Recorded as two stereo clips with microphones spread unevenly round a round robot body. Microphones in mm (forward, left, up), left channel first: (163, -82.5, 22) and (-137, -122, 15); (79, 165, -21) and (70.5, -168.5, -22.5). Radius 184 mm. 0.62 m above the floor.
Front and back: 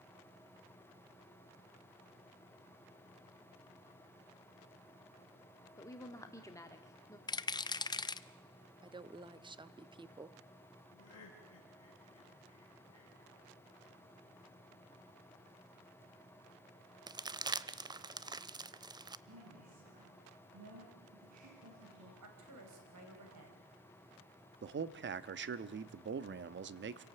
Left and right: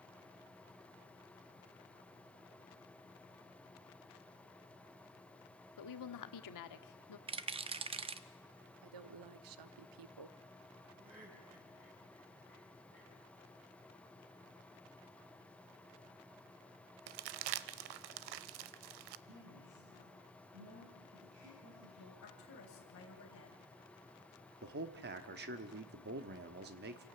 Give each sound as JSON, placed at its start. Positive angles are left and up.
{"t": 5.8, "sound": "a woman speaking", "azimuth_deg": 90, "distance_m": 1.3}
{"t": 7.3, "sound": "a rattle", "azimuth_deg": -50, "distance_m": 0.6}
{"t": 8.8, "sound": "a woman speaking", "azimuth_deg": -100, "distance_m": 1.0}
{"t": 10.9, "sound": "laughter", "azimuth_deg": -25, "distance_m": 5.0}
{"t": 17.1, "sound": "crumpling", "azimuth_deg": -95, "distance_m": 0.8}
{"t": 19.3, "sound": "a woman speaking", "azimuth_deg": -145, "distance_m": 10.0}
{"t": 22.2, "sound": "a woman speaking", "azimuth_deg": 145, "distance_m": 3.0}
{"t": 24.6, "sound": "a man speaking", "azimuth_deg": -140, "distance_m": 1.0}